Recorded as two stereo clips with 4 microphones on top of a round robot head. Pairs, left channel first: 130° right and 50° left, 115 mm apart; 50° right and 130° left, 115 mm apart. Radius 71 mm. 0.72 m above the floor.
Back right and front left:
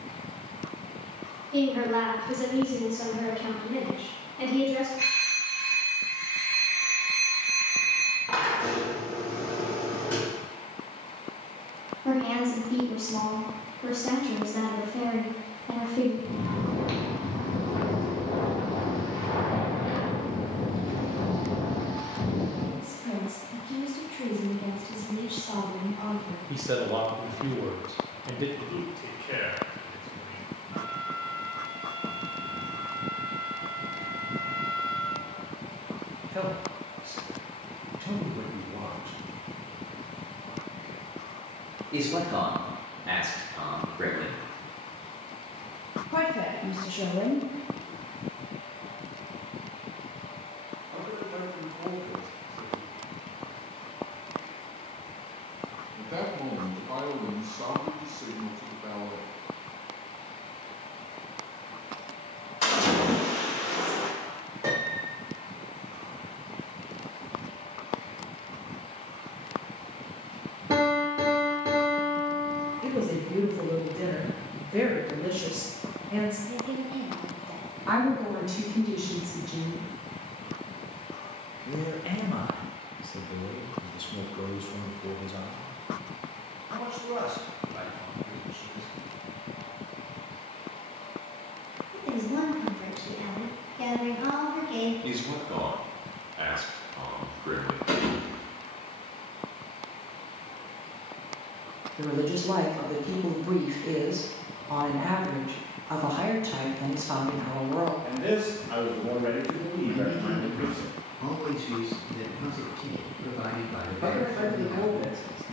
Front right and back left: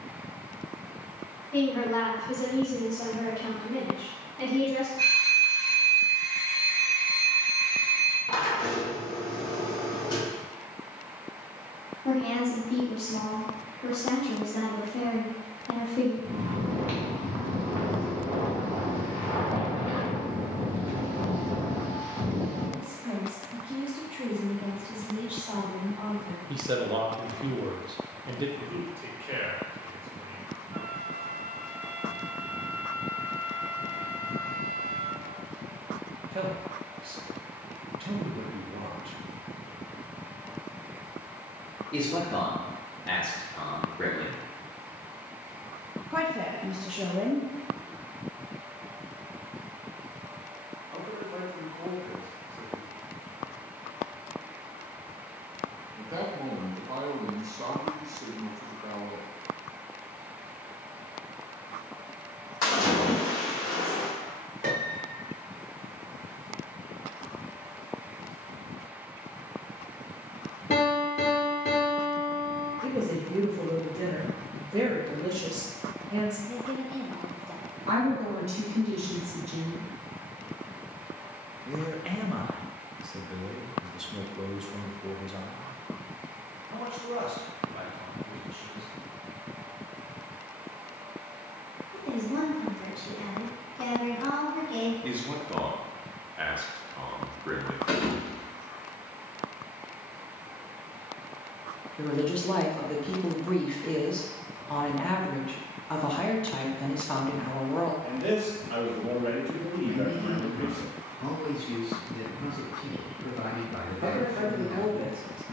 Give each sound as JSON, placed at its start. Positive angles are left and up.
{"t": 1.5, "sound": "a woman speaking", "azimuth_deg": 15, "distance_m": 1.0}
{"t": 5.0, "sound": "a phone ringing", "azimuth_deg": 75, "distance_m": 1.0}
{"t": 8.3, "sound": "a drill", "azimuth_deg": -65, "distance_m": 1.3}
{"t": 12.1, "sound": "a woman speaking", "azimuth_deg": -70, "distance_m": 0.9}
{"t": 16.2, "sound": "snoring", "azimuth_deg": -165, "distance_m": 1.1}
{"t": 22.8, "sound": "a woman speaking", "azimuth_deg": -150, "distance_m": 1.5}
{"t": 26.5, "sound": "a man speaking", "azimuth_deg": 100, "distance_m": 0.6}
{"t": 28.6, "sound": "a man speaking", "azimuth_deg": -165, "distance_m": 1.1}
{"t": 30.7, "sound": "a flute", "azimuth_deg": -165, "distance_m": 1.0}
{"t": 36.3, "sound": "a man speaking", "azimuth_deg": 115, "distance_m": 0.6}
{"t": 41.9, "sound": "a man speaking", "azimuth_deg": 15, "distance_m": 0.9}
{"t": 46.1, "sound": "a woman speaking", "azimuth_deg": -145, "distance_m": 0.6}
{"t": 50.9, "sound": "a man speaking", "azimuth_deg": 60, "distance_m": 1.3}
{"t": 56.0, "sound": "a man speaking", "azimuth_deg": 90, "distance_m": 1.0}
{"t": 62.6, "sound": "a splash", "azimuth_deg": -105, "distance_m": 1.9}
{"t": 64.6, "sound": "a piano", "azimuth_deg": 115, "distance_m": 0.6}
{"t": 70.7, "sound": "a piano", "azimuth_deg": -15, "distance_m": 0.6}
{"t": 72.8, "sound": "a woman speaking", "azimuth_deg": 120, "distance_m": 0.8}
{"t": 76.5, "sound": "a woman speaking", "azimuth_deg": 35, "distance_m": 0.6}
{"t": 77.9, "sound": "a woman speaking", "azimuth_deg": 135, "distance_m": 1.5}
{"t": 81.7, "sound": "a man speaking", "azimuth_deg": -145, "distance_m": 0.7}
{"t": 86.7, "sound": "a man speaking", "azimuth_deg": 105, "distance_m": 1.5}
{"t": 91.9, "sound": "a woman speaking", "azimuth_deg": -100, "distance_m": 1.6}
{"t": 95.0, "sound": "a man speaking", "azimuth_deg": 60, "distance_m": 0.8}
{"t": 97.9, "sound": "a thud", "azimuth_deg": -110, "distance_m": 1.5}
{"t": 102.0, "sound": "a woman speaking", "azimuth_deg": 20, "distance_m": 0.7}
{"t": 108.0, "sound": "a man speaking", "azimuth_deg": 125, "distance_m": 1.5}
{"t": 109.8, "sound": "a man speaking", "azimuth_deg": -95, "distance_m": 1.9}
{"t": 114.0, "sound": "a man speaking", "azimuth_deg": 95, "distance_m": 1.2}